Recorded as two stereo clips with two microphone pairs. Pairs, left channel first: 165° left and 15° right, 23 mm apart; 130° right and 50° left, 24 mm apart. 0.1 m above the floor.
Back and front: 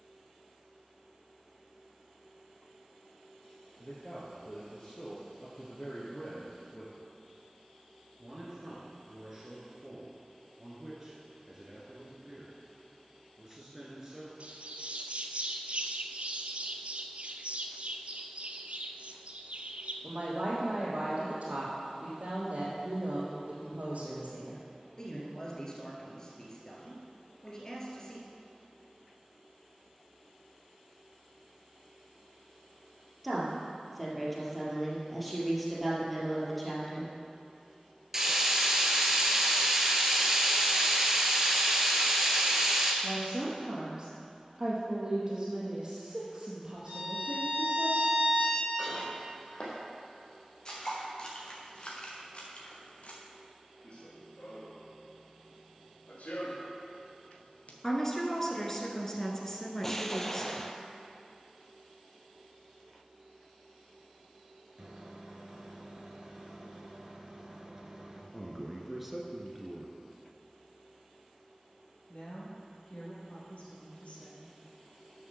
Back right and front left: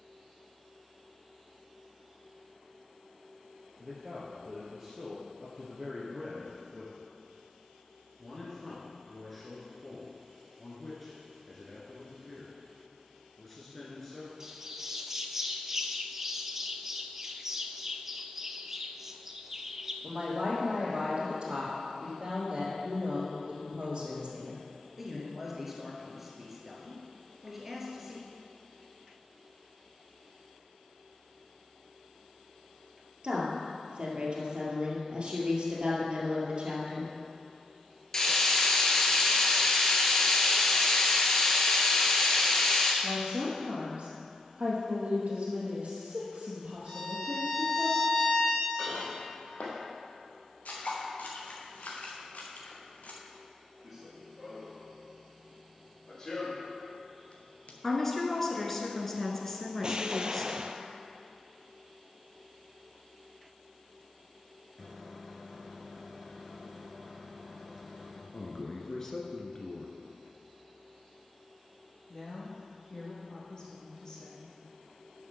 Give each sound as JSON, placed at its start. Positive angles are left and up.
{"t": 3.8, "sound": "a man speaking", "azimuth_deg": 120, "distance_m": 2.0}
{"t": 8.2, "sound": "a man speaking", "azimuth_deg": -65, "distance_m": 1.9}
{"t": 14.4, "sound": "a bird", "azimuth_deg": -25, "distance_m": 0.8}
{"t": 20.0, "sound": "a woman speaking", "azimuth_deg": -15, "distance_m": 3.0}
{"t": 25.0, "sound": "a man speaking", "azimuth_deg": 120, "distance_m": 1.9}
{"t": 33.2, "sound": "a woman speaking", "azimuth_deg": 80, "distance_m": 2.5}
{"t": 38.1, "sound": "frying", "azimuth_deg": -80, "distance_m": 1.6}
{"t": 43.0, "sound": "a woman speaking", "azimuth_deg": 40, "distance_m": 2.0}
{"t": 46.9, "sound": "a violin", "azimuth_deg": 165, "distance_m": 3.0}
{"t": 48.8, "sound": "dishes clattering", "azimuth_deg": -140, "distance_m": 3.0}
{"t": 50.6, "sound": "footsteps", "azimuth_deg": -130, "distance_m": 3.0}
{"t": 53.8, "sound": "running footsteps", "azimuth_deg": 125, "distance_m": 3.5}
{"t": 57.8, "sound": "a woman speaking", "azimuth_deg": 170, "distance_m": 1.2}
{"t": 59.8, "sound": "an explosion", "azimuth_deg": 95, "distance_m": 0.5}
{"t": 64.8, "sound": "a microwave", "azimuth_deg": -40, "distance_m": 1.2}
{"t": 68.3, "sound": "a man speaking", "azimuth_deg": -85, "distance_m": 1.2}
{"t": 72.1, "sound": "a woman speaking", "azimuth_deg": 165, "distance_m": 3.0}